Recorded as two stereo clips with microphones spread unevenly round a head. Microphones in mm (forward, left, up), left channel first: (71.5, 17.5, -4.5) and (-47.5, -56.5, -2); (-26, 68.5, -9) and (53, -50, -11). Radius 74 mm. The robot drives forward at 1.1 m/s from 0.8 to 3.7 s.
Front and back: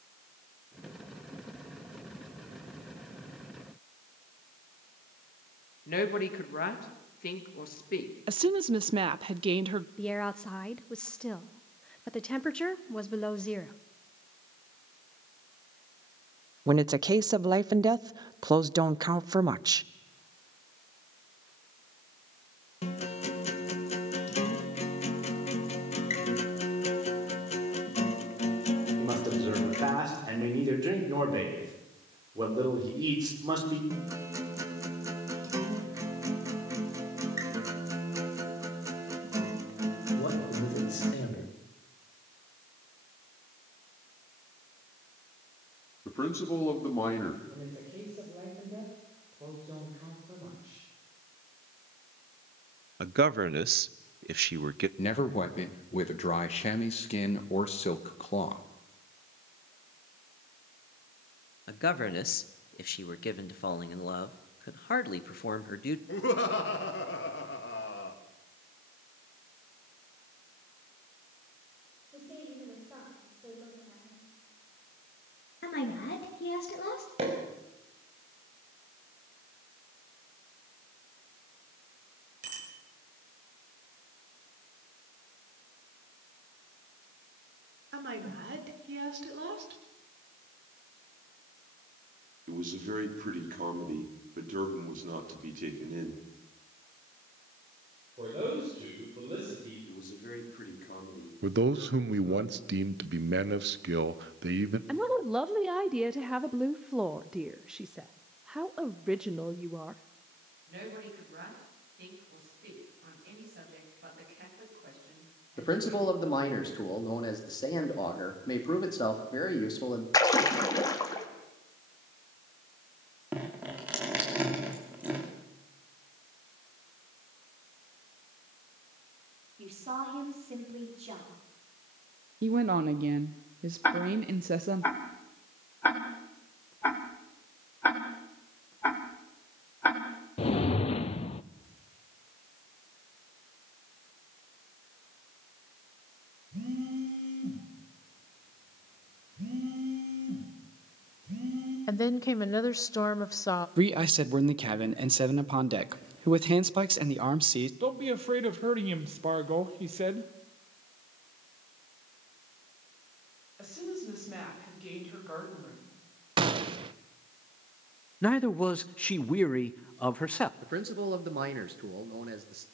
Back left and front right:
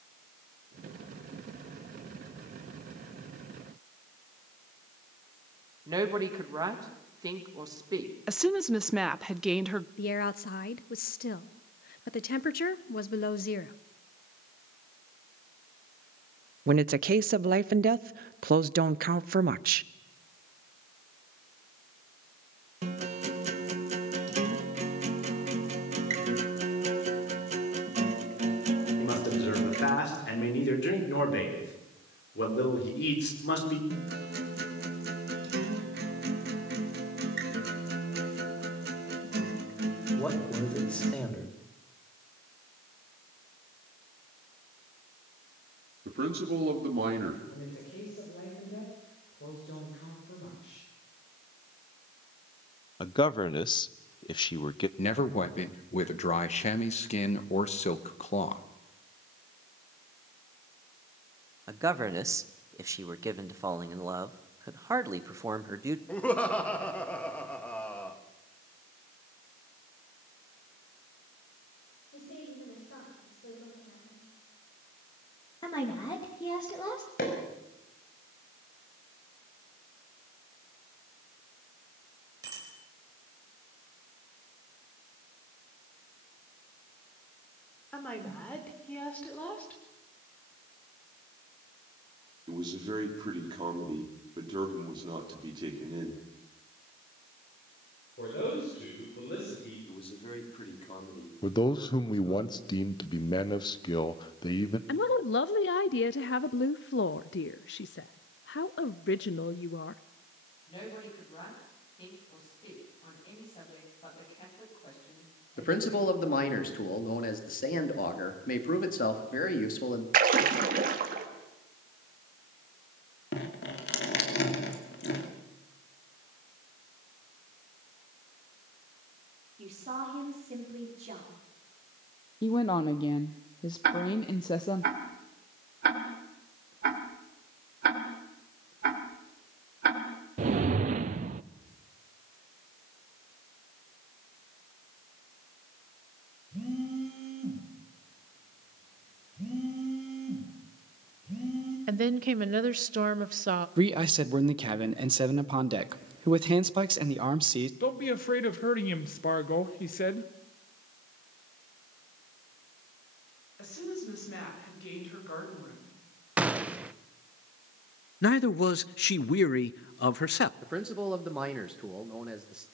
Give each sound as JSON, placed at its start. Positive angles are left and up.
{"t": 5.9, "sound": "a woman speaking", "azimuth_deg": 10, "distance_m": 2.5}
{"t": 8.3, "sound": "a woman speaking", "azimuth_deg": -140, "distance_m": 0.5}
{"t": 10.0, "sound": "a woman speaking", "azimuth_deg": 115, "distance_m": 0.7}
{"t": 16.7, "sound": "a woman speaking", "azimuth_deg": -85, "distance_m": 0.5}
{"t": 22.8, "sound": "a guitar", "azimuth_deg": -15, "distance_m": 1.6}
{"t": 29.0, "sound": "a man speaking", "azimuth_deg": 145, "distance_m": 5.0}
{"t": 33.9, "sound": "a guitar", "azimuth_deg": -80, "distance_m": 2.5}
{"t": 40.1, "sound": "a man speaking", "azimuth_deg": 40, "distance_m": 4.0}
{"t": 46.0, "sound": "a man speaking", "azimuth_deg": -40, "distance_m": 2.5}
{"t": 47.5, "sound": "a woman speaking", "azimuth_deg": 140, "distance_m": 6.0}
{"t": 53.0, "sound": "a man speaking", "azimuth_deg": -175, "distance_m": 0.5}
{"t": 55.0, "sound": "a man speaking", "azimuth_deg": 85, "distance_m": 1.2}
{"t": 61.7, "sound": "a man speaking", "azimuth_deg": 15, "distance_m": 1.1}
{"t": 66.1, "sound": "laughter", "azimuth_deg": 45, "distance_m": 3.0}
{"t": 72.1, "sound": "a woman speaking", "azimuth_deg": 130, "distance_m": 7.0}
{"t": 75.6, "sound": "a woman speaking", "azimuth_deg": 60, "distance_m": 2.5}
{"t": 77.2, "sound": "a pop", "azimuth_deg": 160, "distance_m": 5.5}
{"t": 82.4, "sound": "a bicycle bell", "azimuth_deg": -125, "distance_m": 6.0}
{"t": 87.9, "sound": "a woman speaking", "azimuth_deg": -155, "distance_m": 4.5}
{"t": 92.5, "sound": "a man speaking", "azimuth_deg": -120, "distance_m": 3.5}
{"t": 98.2, "sound": "a man speaking", "azimuth_deg": 150, "distance_m": 7.5}
{"t": 99.9, "sound": "a man speaking", "azimuth_deg": 70, "distance_m": 4.5}
{"t": 101.4, "sound": "a man speaking", "azimuth_deg": -170, "distance_m": 1.0}
{"t": 104.9, "sound": "a woman speaking", "azimuth_deg": 125, "distance_m": 0.6}
{"t": 110.7, "sound": "a woman speaking", "azimuth_deg": -175, "distance_m": 10.0}
{"t": 115.6, "sound": "a man speaking", "azimuth_deg": 95, "distance_m": 2.5}
{"t": 120.1, "sound": "a splash", "azimuth_deg": -35, "distance_m": 1.8}
{"t": 123.3, "sound": "dripping", "azimuth_deg": 130, "distance_m": 3.0}
{"t": 129.6, "sound": "a woman speaking", "azimuth_deg": -105, "distance_m": 5.0}
{"t": 132.4, "sound": "a woman speaking", "azimuth_deg": -175, "distance_m": 0.7}
{"t": 133.8, "sound": "ticking", "azimuth_deg": -45, "distance_m": 3.0}
{"t": 140.4, "sound": "a whoosh", "azimuth_deg": -15, "distance_m": 0.5}
{"t": 146.5, "sound": "a phone buzzing", "azimuth_deg": -140, "distance_m": 6.5}
{"t": 151.9, "sound": "a woman speaking", "azimuth_deg": -35, "distance_m": 0.7}
{"t": 153.8, "sound": "a man speaking", "azimuth_deg": -105, "distance_m": 0.8}
{"t": 157.8, "sound": "a man speaking", "azimuth_deg": 160, "distance_m": 1.2}
{"t": 163.6, "sound": "a woman speaking", "azimuth_deg": 125, "distance_m": 8.0}
{"t": 166.4, "sound": "a gunshot", "azimuth_deg": -130, "distance_m": 0.6}
{"t": 168.2, "sound": "a man speaking", "azimuth_deg": 115, "distance_m": 0.6}
{"t": 170.6, "sound": "a man speaking", "azimuth_deg": -140, "distance_m": 1.3}